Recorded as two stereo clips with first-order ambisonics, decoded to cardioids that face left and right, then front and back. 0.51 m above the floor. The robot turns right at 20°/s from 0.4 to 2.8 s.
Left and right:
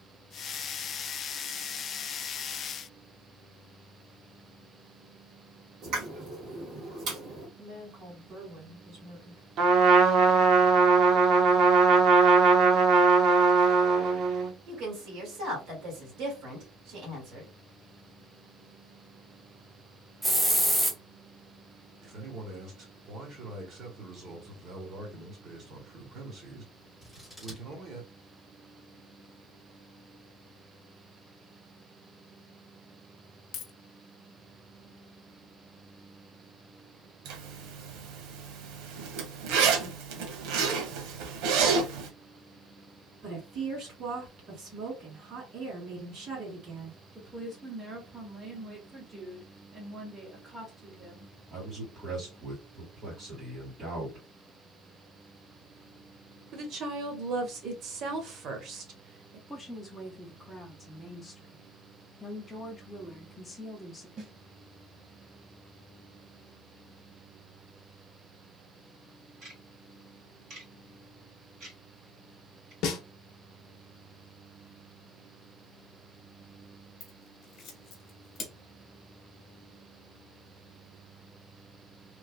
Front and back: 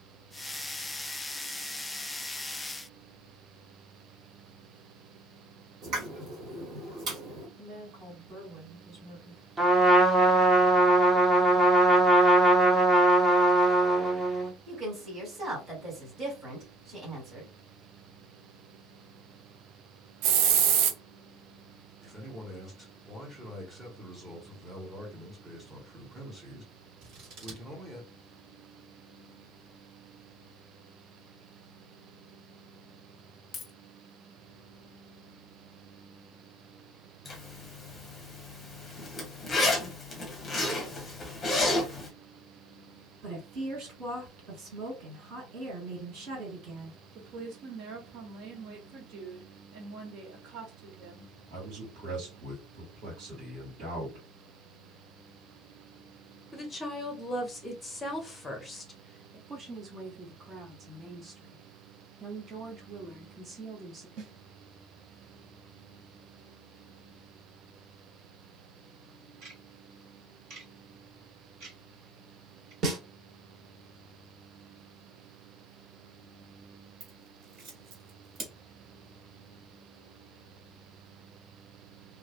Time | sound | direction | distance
5.8 | a pop | 130° right | 1.8 m
7.6 | a woman speaking | 130° right | 2.5 m
9.6 | a trumpet | 110° right | 0.7 m
14.7 | a woman speaking | 120° right | 2.5 m
20.2 | a hiss | 175° right | 0.6 m
22.0 | a man speaking | 110° right | 1.2 m
27.0 | scissors | straight behind | 1.3 m
33.5 | a dropped coin | 60° left | 0.7 m
37.2 | a zipper | 75° right | 0.8 m
43.2 | a woman speaking | 140° right | 2.5 m
47.1 | a woman speaking | 165° right | 1.4 m
51.5 | a man speaking | 150° right | 1.6 m
56.5 | a woman speaking | 75° right | 0.8 m
59.5 | a woman speaking | 165° left | 0.7 m
64.2 | a snare drum | 150° right | 1.1 m
69.4 | ticking | 145° right | 2.5 m
72.8 | a snare drum | 125° left | 0.8 m
77.0 | scissors | 135° left | 1.3 m